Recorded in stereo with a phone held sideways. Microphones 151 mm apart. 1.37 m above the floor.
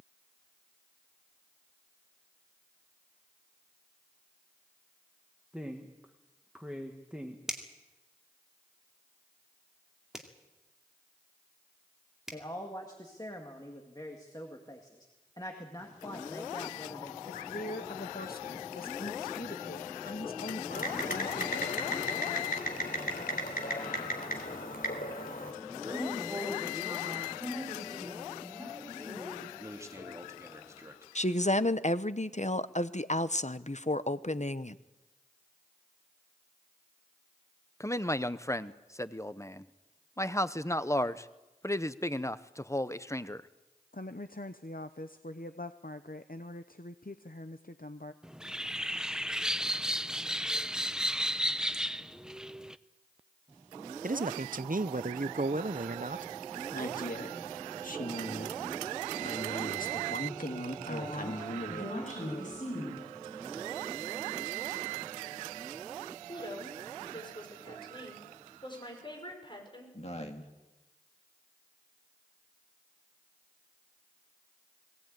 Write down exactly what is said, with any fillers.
Think, pray, think. They all watched the ceremony with very sober faces, and I could not quite make out whether the rear of the person was beautiful and his own She examined every detail of the outside before opening it. "Come in, my young friend," said the old man. "My house is not large, but it is big enough to hold a stranger." Clement returned to the office where he had left Margaret in order to repeat to her Mister Dunbar. "It is nothing to me whether you go willingly or not." "My dear, she knows that one thing on earth I'm really wanting to see." Was my favorite pet and nine.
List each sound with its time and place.
5.5 s a woman speaking: 5° right (ahead or behind), 1.7 m
7.5 s a finger snap: 5° right (ahead or behind), 2.5 m
12.3 s a man speaking: 25° left (ahead or behind), 2.0 m
17.3 s a woman speaking: 80° left, 1.6 m
20.8 s typing on a keyboard: 70° left (ahead or behind), 3 m
25.8 s a woman speaking: 25° right (ahead or behind), 5.5 m
29.6 s a man speaking: 20° right (ahead or behind), 2 m
31.1 s a woman speaking: 50° left (ahead or behind), 0.8 m
37.8 s a man speaking: 20° left (ahead or behind), 0.7 m
43.9 s a woman speaking: 70° left (ahead or behind), 0.7 m
48.2 s a bird: 5° right (ahead or behind), 0.5 m
54.0 s a man speaking: 65° right (ahead or behind), 0.6 m
56.7 s a woman speaking: 65° left (ahead or behind), 2.0 m
60.9 s a woman speaking: 55° left (ahead or behind), 9 m
66.3 s a woman speaking: 30° left (ahead or behind), 5.5 m
69.9 s a man speaking: 45° left (ahead or behind), 2.5 m